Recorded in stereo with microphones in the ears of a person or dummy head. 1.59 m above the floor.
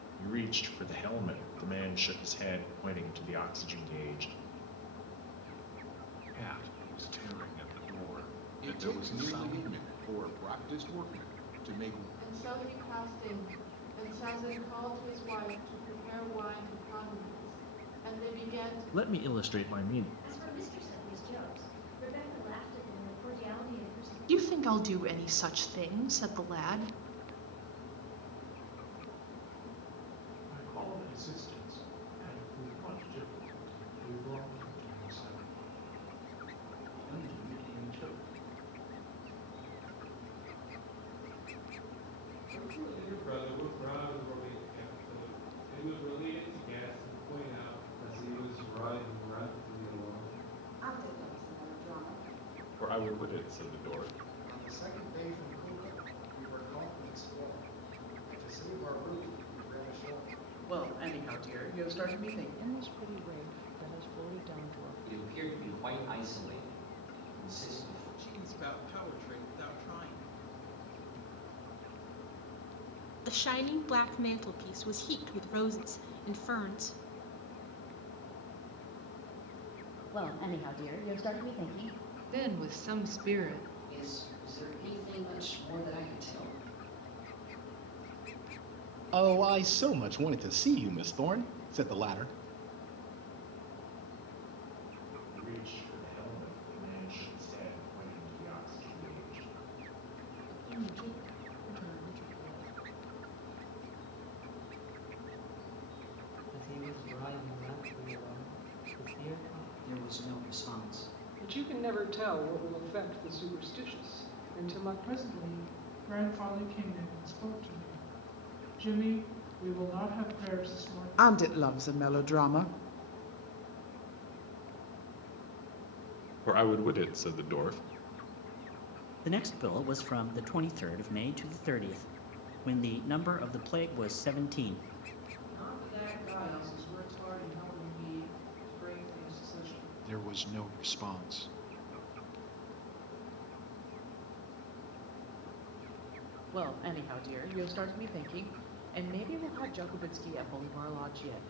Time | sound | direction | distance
0.2 | a man speaking | 70° left (ahead or behind) | 1.7 m
6.3 | a man speaking | 15° left (ahead or behind) | 1.7 m
8.6 | a man speaking | 35° right (ahead or behind) | 1.4 m
12.2 | a woman speaking | 10° left (ahead or behind) | 4 m
18.9 | a man speaking | 80° left | 0.5 m
20.2 | a woman speaking | 50° left (ahead or behind) | 7.5 m
24.3 | a woman speaking | 80° right | 1.2 m
30.5 | a woman speaking | 15° left (ahead or behind) | 5 m
37.0 | a man speaking | 10° right (ahead or behind) | 5 m
42.5 | a man speaking | 50° left (ahead or behind) | 4 m
48.0 | a man speaking | 20° left (ahead or behind) | 5 m
50.8 | a woman speaking | 20° right (ahead or behind) | 8 m
52.8 | a man speaking | 30° left (ahead or behind) | 1.7 m
54.5 | a man speaking | 85° left | 6 m
60.7 | a woman speaking | centre (ahead or behind) | 3 m
62.6 | a woman speaking | 30° right (ahead or behind) | 1.0 m
65.0 | a man speaking | 25° right (ahead or behind) | 6.5 m
68.2 | a woman speaking | 60° left (ahead or behind) | 2.5 m
73.2 | a woman speaking | 70° left (ahead or behind) | 0.8 m
80.1 | a woman speaking | 20° left (ahead or behind) | 1.0 m
82.3 | a woman speaking | 50° right (ahead or behind) | 1.4 m
83.9 | a man speaking | 30° left (ahead or behind) | 8.5 m
89.1 | a man speaking | 35° right (ahead or behind) | 0.6 m
95.3 | a man speaking | 10° right (ahead or behind) | 4.5 m
100.5 | a woman speaking | 60° left (ahead or behind) | 5 m
106.5 | a man speaking | 15° left (ahead or behind) | 5.5 m
109.8 | a man speaking | 20° left (ahead or behind) | 3 m
111.4 | a woman speaking | 10° right (ahead or behind) | 3 m
115.0 | a woman speaking | 5° left (ahead or behind) | 3 m
121.2 | a woman speaking | 60° left (ahead or behind) | 0.7 m
126.5 | a man speaking | 60° left (ahead or behind) | 1.0 m
129.2 | a man speaking | 50° left (ahead or behind) | 0.6 m
135.4 | a woman speaking | 75° left (ahead or behind) | 8 m
140.0 | a man speaking | 5° left (ahead or behind) | 0.5 m
146.5 | a woman speaking | 25° right (ahead or behind) | 1.0 m